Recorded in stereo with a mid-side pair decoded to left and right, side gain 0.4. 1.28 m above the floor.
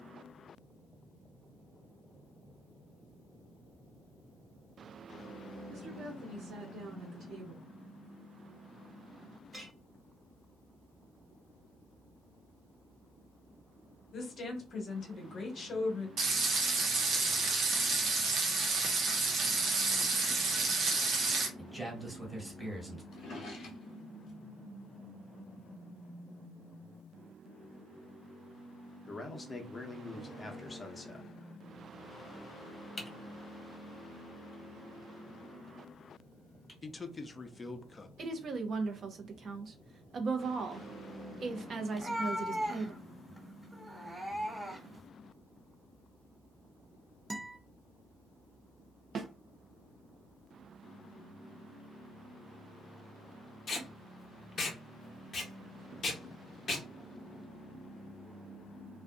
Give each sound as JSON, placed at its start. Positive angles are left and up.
{"t": 5.7, "sound": "a woman speaking", "azimuth_deg": -70, "distance_m": 1.3}
{"t": 9.5, "sound": "a clink", "azimuth_deg": -20, "distance_m": 1.0}
{"t": 14.1, "sound": "a woman speaking", "azimuth_deg": 50, "distance_m": 1.1}
{"t": 16.2, "sound": "frying", "azimuth_deg": -65, "distance_m": 0.7}
{"t": 21.6, "sound": "a man speaking", "azimuth_deg": -10, "distance_m": 1.6}
{"t": 23.1, "sound": "a drawer", "azimuth_deg": 70, "distance_m": 1.1}
{"t": 29.1, "sound": "a man speaking", "azimuth_deg": 30, "distance_m": 0.8}
{"t": 33.0, "sound": "typing on a keyboard", "azimuth_deg": 20, "distance_m": 1.1}
{"t": 36.8, "sound": "a man speaking", "azimuth_deg": 30, "distance_m": 0.5}
{"t": 38.2, "sound": "a woman speaking", "azimuth_deg": -50, "distance_m": 0.7}
{"t": 41.9, "sound": "a cat meowing", "azimuth_deg": -10, "distance_m": 1.7}
{"t": 47.3, "sound": "a guitar", "azimuth_deg": -20, "distance_m": 0.7}
{"t": 49.1, "sound": "a snare drum", "azimuth_deg": -55, "distance_m": 0.6}
{"t": 53.7, "sound": "tape being pulled", "azimuth_deg": 50, "distance_m": 0.9}